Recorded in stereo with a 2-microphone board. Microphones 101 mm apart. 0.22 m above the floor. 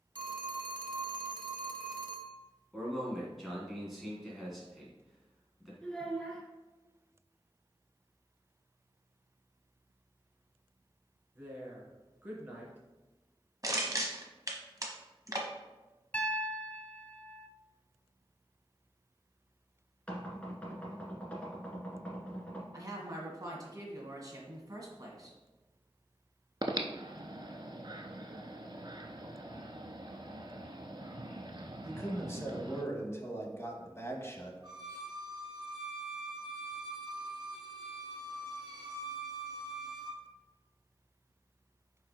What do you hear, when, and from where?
0.1 s a phone ringing: 50° right (ahead or behind), 0.9 m
2.7 s a man speaking: 5° right (ahead or behind), 2.5 m
5.8 s a child speaking: 5° left (ahead or behind), 2.5 m
11.3 s a woman speaking: 20° right (ahead or behind), 2.5 m
13.6 s crushing: 35° right (ahead or behind), 0.9 m
16.1 s a piano: 15° left (ahead or behind), 1.1 m
20.1 s knocking: 10° left (ahead or behind), 1.6 m
22.7 s a woman speaking: 40° right (ahead or behind), 1.7 m
26.6 s breathing: 45° right (ahead or behind), 0.7 m
31.8 s a man speaking: 25° left (ahead or behind), 1.1 m
34.6 s a violin: 50° right (ahead or behind), 1.1 m